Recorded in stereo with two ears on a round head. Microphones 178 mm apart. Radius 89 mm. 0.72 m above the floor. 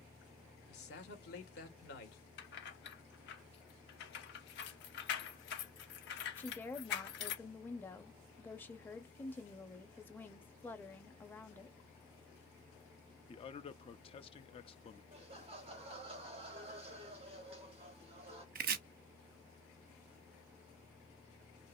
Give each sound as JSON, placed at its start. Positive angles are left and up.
{"t": 0.7, "sound": "a man speaking", "side_deg": 55, "distance_m": 2.0}
{"t": 2.4, "sound": "keys jangling", "side_deg": 60, "distance_m": 1.1}
{"t": 6.4, "sound": "a woman speaking", "side_deg": 10, "distance_m": 0.8}
{"t": 13.3, "sound": "a man speaking", "side_deg": 30, "distance_m": 0.5}
{"t": 15.1, "sound": "laughter", "side_deg": -30, "distance_m": 1.5}
{"t": 18.6, "sound": "chopping", "side_deg": -45, "distance_m": 0.7}